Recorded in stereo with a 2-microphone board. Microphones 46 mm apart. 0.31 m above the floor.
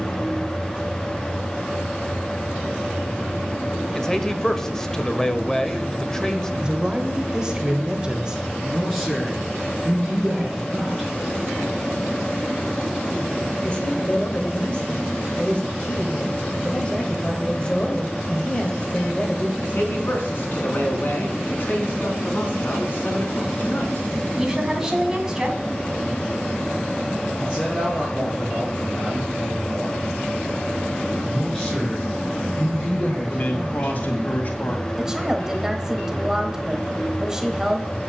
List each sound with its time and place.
3.9 s a man speaking: 10° left (ahead or behind), 0.9 m
6.6 s a woman speaking: 20° right (ahead or behind), 1.1 m
8.6 s a man speaking: centre (ahead or behind), 4.5 m
13.6 s a man speaking: 25° left (ahead or behind), 1.6 m
19.6 s a man speaking: 45° left (ahead or behind), 3 m
24.4 s a woman speaking: 10° right (ahead or behind), 2.5 m
27.4 s a man speaking: 15° left (ahead or behind), 5 m
31.2 s a man speaking: 20° left (ahead or behind), 5 m
33.3 s a man speaking: 35° left (ahead or behind), 2.5 m
35.0 s a woman speaking: 15° right (ahead or behind), 1.1 m